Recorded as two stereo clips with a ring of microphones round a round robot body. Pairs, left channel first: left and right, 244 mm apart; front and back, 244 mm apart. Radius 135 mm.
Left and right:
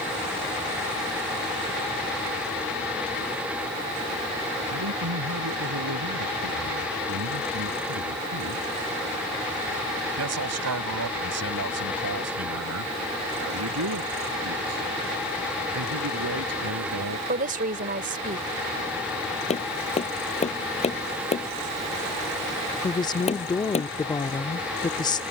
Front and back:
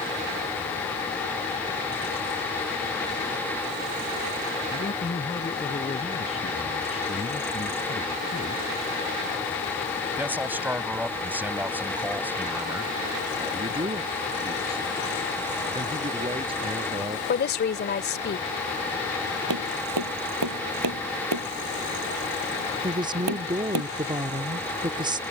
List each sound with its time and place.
4.7 s a man speaking: 65° right
10.2 s a man speaking: 100° right
13.4 s a man speaking: 110° right
17.3 s a woman speaking: 40° right
19.5 s tapping: 155° left
22.8 s a woman speaking: 135° left